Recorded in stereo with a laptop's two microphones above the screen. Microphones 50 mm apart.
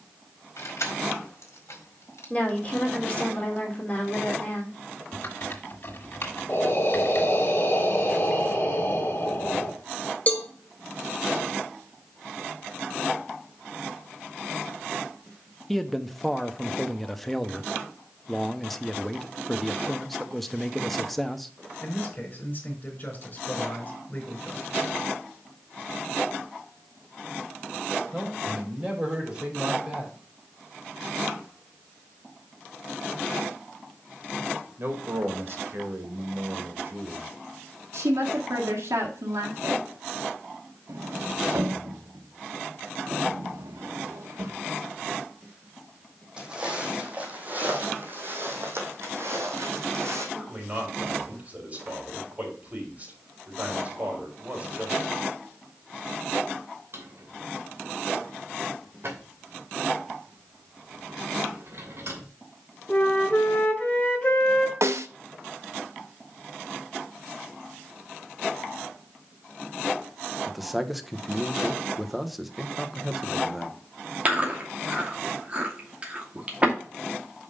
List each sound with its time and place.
0.6 s keys jangling: 65° left (ahead or behind), 2 m
2.3 s a woman speaking: 30° left (ahead or behind), 3.5 m
5.1 s typing on a keyboard: 45° left (ahead or behind), 1.4 m
6.5 s breathing: 45° left (ahead or behind), 2 m
10.3 s a cowbell: 30° left (ahead or behind), 1.4 m
15.7 s a man speaking: 5° left (ahead or behind), 1.0 m
21.8 s a man speaking: 35° left (ahead or behind), 4 m
28.1 s a man speaking: 15° right (ahead or behind), 4 m
34.8 s a man speaking: 55° right (ahead or behind), 1.4 m
37.9 s a woman speaking: 75° right (ahead or behind), 1.8 m
40.9 s a sliding door: 70° right (ahead or behind), 1.1 m
46.4 s footsteps: 20° right (ahead or behind), 2.5 m; by 50.2 s 65° right (ahead or behind), 2.5 m
50.4 s a man speaking: 30° right (ahead or behind), 4.5 m
56.9 s a drawer: 55° right (ahead or behind), 2.5 m
62.9 s a flute: 30° left (ahead or behind), 2.5 m
64.8 s a snare drum: 65° right (ahead or behind), 0.5 m
70.5 s a man speaking: centre (ahead or behind), 0.8 m
74.2 s chewing: 25° right (ahead or behind), 2.5 m